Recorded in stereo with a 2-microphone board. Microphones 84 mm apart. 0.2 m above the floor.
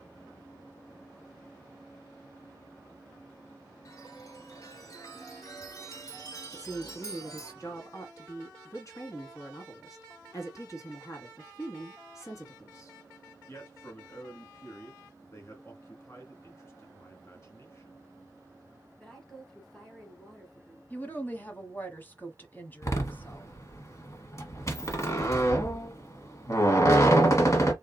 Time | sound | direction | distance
3.9 | a chime | 45° left (ahead or behind) | 1.7 m
6.5 | a woman speaking | 45° left (ahead or behind) | 1.5 m
13.5 | a man speaking | 35° left (ahead or behind) | 2.0 m
19.0 | a woman speaking | 10° left (ahead or behind) | 2.5 m
20.9 | a woman speaking | 25° left (ahead or behind) | 1.1 m
22.8 | a door slam | 40° left (ahead or behind) | 1.2 m